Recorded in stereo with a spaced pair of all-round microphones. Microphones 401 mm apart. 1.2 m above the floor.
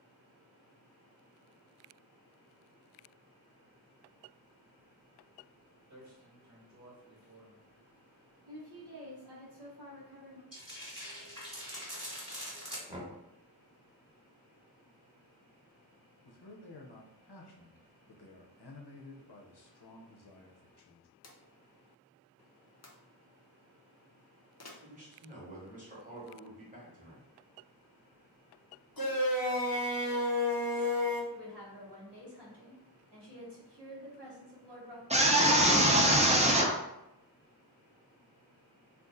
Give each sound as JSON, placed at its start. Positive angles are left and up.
{"t": 5.9, "sound": "a man speaking", "side_deg": -45, "distance_m": 1.3}
{"t": 8.4, "sound": "a woman speaking", "side_deg": -70, "distance_m": 0.8}
{"t": 10.5, "sound": "frying", "side_deg": -50, "distance_m": 1.6}
{"t": 12.9, "sound": "knocking", "side_deg": -15, "distance_m": 0.8}
{"t": 16.2, "sound": "a man speaking", "side_deg": 75, "distance_m": 0.7}
{"t": 21.2, "sound": "a drawer", "side_deg": 40, "distance_m": 0.5}
{"t": 24.8, "sound": "a man speaking", "side_deg": -20, "distance_m": 1.4}
{"t": 29.0, "sound": "a shout", "side_deg": 60, "distance_m": 0.8}
{"t": 31.3, "sound": "a woman speaking", "side_deg": -80, "distance_m": 1.3}
{"t": 35.1, "sound": "a scream", "side_deg": -15, "distance_m": 0.6}